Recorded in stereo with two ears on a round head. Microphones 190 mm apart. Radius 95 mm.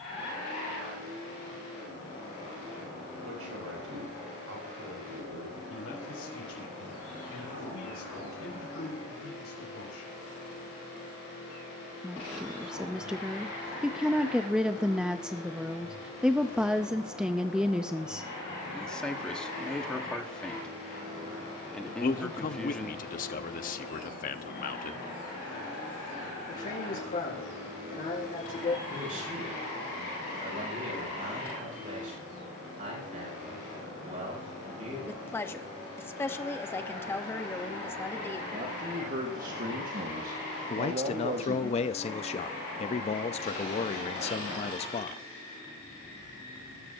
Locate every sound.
3.2 s a man speaking: 75° right (ahead or behind), 9.5 m
5.7 s a man speaking: 75° left (ahead or behind), 6.5 m
12.0 s a woman speaking: 5° right (ahead or behind), 0.5 m
18.7 s a man speaking: 5° left (ahead or behind), 1.2 m
22.0 s a man speaking: 40° left (ahead or behind), 1.0 m
26.5 s a man speaking: 40° left (ahead or behind), 7.5 m
28.9 s a man speaking: 35° right (ahead or behind), 8.5 m
35.1 s a woman speaking: 10° left (ahead or behind), 0.8 m
38.5 s a man speaking: 40° right (ahead or behind), 1.4 m
40.7 s a man speaking: 30° left (ahead or behind), 0.5 m